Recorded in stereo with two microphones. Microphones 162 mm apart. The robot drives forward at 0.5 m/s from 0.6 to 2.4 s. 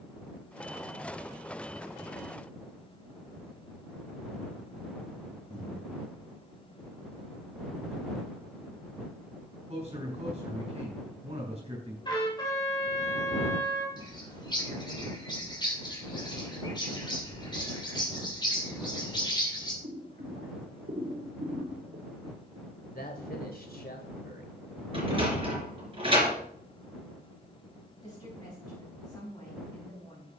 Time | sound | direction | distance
5.5 | breathing | 30° left (ahead or behind) | 5.5 m
9.7 | a man speaking | 35° right (ahead or behind) | 4.5 m
12.1 | a trumpet | 25° left (ahead or behind) | 3 m
14.0 | a bird | 25° left (ahead or behind) | 2.5 m
19.8 | boiling | 65° right (ahead or behind) | 2.5 m
22.9 | a man speaking | 65° left (ahead or behind) | 2 m
24.9 | a sliding door | 30° right (ahead or behind) | 3 m
28.0 | a woman speaking | 30° left (ahead or behind) | 5 m